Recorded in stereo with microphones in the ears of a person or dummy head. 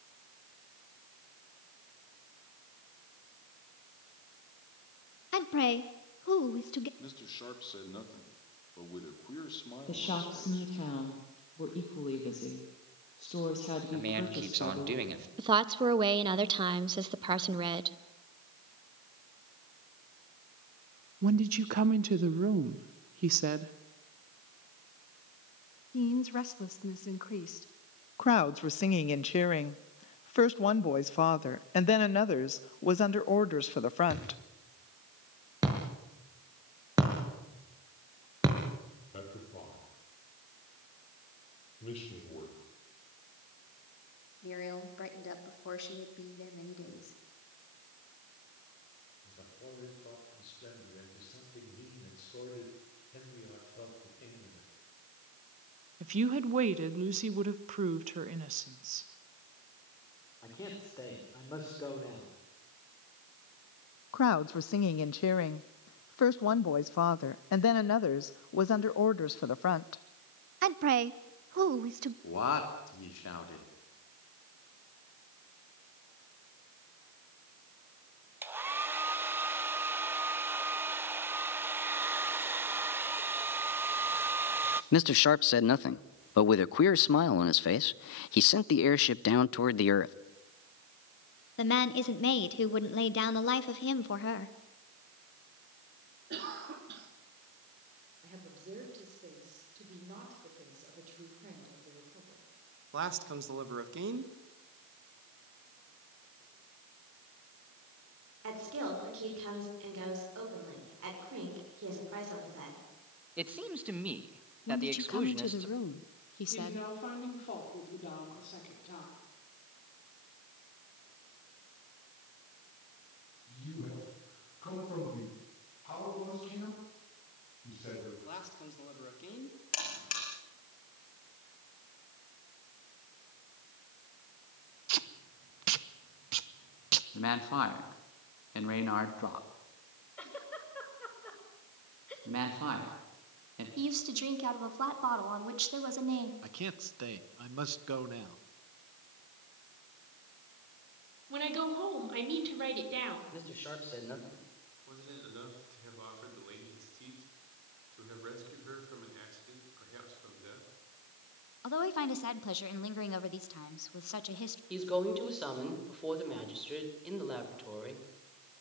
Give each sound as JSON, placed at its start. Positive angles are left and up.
{"t": 5.3, "sound": "a woman speaking", "side_deg": 60, "distance_m": 1.0}
{"t": 7.0, "sound": "a man speaking", "side_deg": 25, "distance_m": 3.5}
{"t": 9.9, "sound": "a woman speaking", "side_deg": 35, "distance_m": 2.5}
{"t": 13.9, "sound": "a man speaking", "side_deg": -50, "distance_m": 3.5}
{"t": 15.4, "sound": "a woman speaking", "side_deg": -25, "distance_m": 1.1}
{"t": 21.2, "sound": "a woman speaking", "side_deg": -40, "distance_m": 0.8}
{"t": 25.9, "sound": "a woman speaking", "side_deg": 45, "distance_m": 1.1}
{"t": 28.2, "sound": "a woman speaking", "side_deg": 35, "distance_m": 0.6}
{"t": 34.1, "sound": "a thud", "side_deg": -20, "distance_m": 4.5}
{"t": 39.1, "sound": "a man speaking", "side_deg": 40, "distance_m": 6.0}
{"t": 44.4, "sound": "a woman speaking", "side_deg": 60, "distance_m": 3.5}
{"t": 49.2, "sound": "a man speaking", "side_deg": 50, "distance_m": 6.0}
{"t": 56.0, "sound": "a woman speaking", "side_deg": -35, "distance_m": 1.1}
{"t": 60.4, "sound": "a man speaking", "side_deg": 20, "distance_m": 4.5}
{"t": 64.1, "sound": "a woman speaking", "side_deg": 80, "distance_m": 0.6}
{"t": 70.6, "sound": "a woman speaking", "side_deg": -45, "distance_m": 0.6}
{"t": 72.2, "sound": "a man speaking", "side_deg": 75, "distance_m": 3.0}
{"t": 78.4, "sound": "a hair dryer", "side_deg": -10, "distance_m": 0.8}
{"t": 84.9, "sound": "a man speaking", "side_deg": 65, "distance_m": 0.5}
{"t": 91.6, "sound": "a woman speaking", "side_deg": 65, "distance_m": 1.4}
{"t": 96.3, "sound": "a cough", "side_deg": -55, "distance_m": 2.5}
{"t": 98.2, "sound": "a woman speaking", "side_deg": -40, "distance_m": 5.0}
{"t": 102.9, "sound": "a man speaking", "side_deg": -60, "distance_m": 2.5}
{"t": 108.4, "sound": "a woman speaking", "side_deg": -75, "distance_m": 6.5}
{"t": 113.4, "sound": "a man speaking", "side_deg": -5, "distance_m": 1.6}
{"t": 114.7, "sound": "a woman speaking", "side_deg": 85, "distance_m": 1.2}
{"t": 116.5, "sound": "a woman speaking", "side_deg": 50, "distance_m": 5.0}
{"t": 123.5, "sound": "a man speaking", "side_deg": 40, "distance_m": 9.0}
{"t": 128.2, "sound": "a man speaking", "side_deg": 45, "distance_m": 4.5}
{"t": 129.7, "sound": "a buzzer", "side_deg": 45, "distance_m": 5.5}
{"t": 134.9, "sound": "tape being pulled", "side_deg": -70, "distance_m": 0.9}
{"t": 137.1, "sound": "a man speaking", "side_deg": 80, "distance_m": 2.0}
{"t": 140.2, "sound": "a giggle", "side_deg": 10, "distance_m": 7.0}
{"t": 142.2, "sound": "a man speaking", "side_deg": -75, "distance_m": 3.0}
{"t": 143.8, "sound": "a woman speaking", "side_deg": -80, "distance_m": 3.0}
{"t": 146.4, "sound": "a man speaking", "side_deg": -80, "distance_m": 1.2}
{"t": 151.3, "sound": "a woman speaking", "side_deg": -60, "distance_m": 5.0}
{"t": 153.3, "sound": "a man speaking", "side_deg": 10, "distance_m": 6.0}
{"t": 154.9, "sound": "a man speaking", "side_deg": -75, "distance_m": 6.5}
{"t": 161.6, "sound": "a woman speaking", "side_deg": 85, "distance_m": 1.8}
{"t": 164.7, "sound": "a woman speaking", "side_deg": 0, "distance_m": 6.0}